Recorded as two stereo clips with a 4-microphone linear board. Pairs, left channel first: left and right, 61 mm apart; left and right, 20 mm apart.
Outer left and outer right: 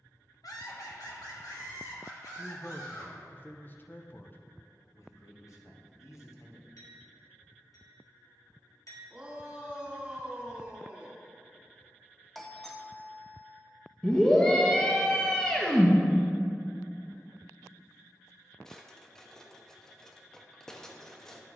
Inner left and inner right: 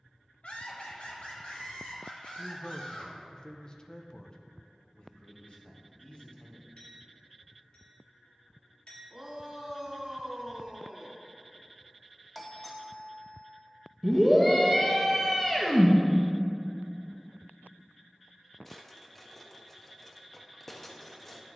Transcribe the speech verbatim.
Please vote for famous transport. With great respect, easy tenure.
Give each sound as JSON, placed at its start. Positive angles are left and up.
{"t": 0.4, "sound": "laughter", "side_deg": 75, "distance_m": 1.1}
{"t": 2.4, "sound": "a man speaking", "side_deg": 35, "distance_m": 0.5}
{"t": 4.9, "sound": "a man speaking", "side_deg": 55, "distance_m": 1.4}
{"t": 6.8, "sound": "a clink", "side_deg": 55, "distance_m": 1.7}
{"t": 9.1, "sound": "a shout", "side_deg": -25, "distance_m": 1.8}
{"t": 12.3, "sound": "a doorbell", "side_deg": 5, "distance_m": 0.7}
{"t": 14.0, "sound": "a scream", "side_deg": 10, "distance_m": 1.3}
{"t": 18.6, "sound": "a drawer", "side_deg": 10, "distance_m": 0.6}